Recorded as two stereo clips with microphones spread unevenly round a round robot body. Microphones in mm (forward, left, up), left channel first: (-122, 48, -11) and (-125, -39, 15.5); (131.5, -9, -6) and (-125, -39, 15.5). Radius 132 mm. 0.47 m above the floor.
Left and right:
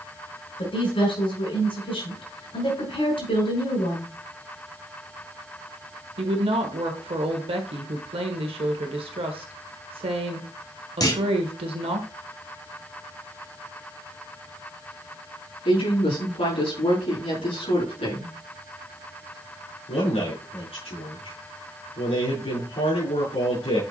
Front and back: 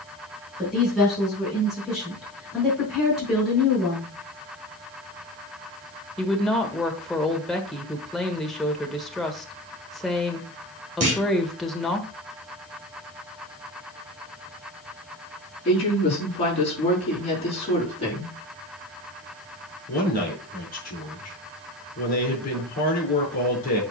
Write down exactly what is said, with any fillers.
But these vessels were insufficient, and they prepared to build a new one. He would not work for old Becky, who plainly showed her distrust, saying, "A brave does not..." Adrian doesn't find us working at this sort of thing. One night, writes George, when they had been hard at work all day,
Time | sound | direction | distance
0.6 | a woman speaking | 100° left | 5.5 m
6.2 | a woman speaking | 80° right | 1.6 m
11.0 | a clunk | 120° left | 3 m
15.7 | a woman speaking | 75° left | 5 m
19.9 | a man speaking | 65° left | 4.5 m